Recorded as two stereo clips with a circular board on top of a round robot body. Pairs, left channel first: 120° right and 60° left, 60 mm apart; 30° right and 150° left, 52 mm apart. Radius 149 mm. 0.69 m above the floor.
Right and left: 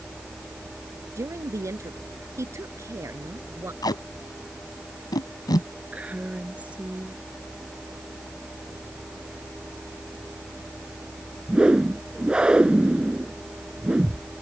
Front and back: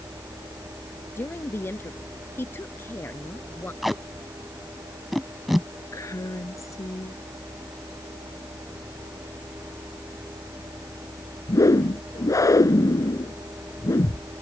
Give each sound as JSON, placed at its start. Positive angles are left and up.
{"t": 1.2, "sound": "a woman speaking", "azimuth_deg": 20}
{"t": 3.8, "sound": "tape being pulled", "azimuth_deg": -120}
{"t": 5.9, "sound": "a woman speaking", "azimuth_deg": -10}
{"t": 11.5, "sound": "a whoosh", "azimuth_deg": -15}